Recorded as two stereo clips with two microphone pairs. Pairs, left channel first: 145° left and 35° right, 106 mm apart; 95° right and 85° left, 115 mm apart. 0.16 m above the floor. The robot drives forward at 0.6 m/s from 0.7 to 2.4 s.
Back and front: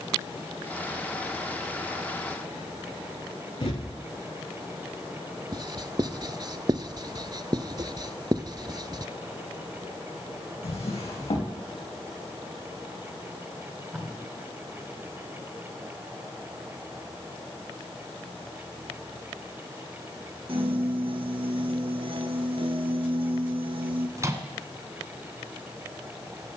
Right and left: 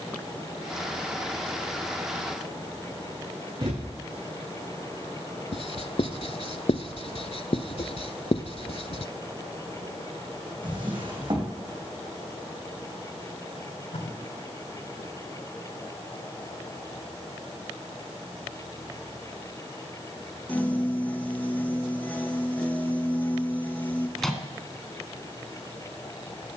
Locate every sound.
3.6 s a thud: 120° left, 6.5 m
5.5 s writing: 75° right, 0.5 m
10.6 s a drawer: 130° left, 4 m
13.6 s tape being pulled: 125° right, 5.5 m
20.5 s a piano: 20° right, 1.3 m
24.2 s a microwave: 10° right, 1.4 m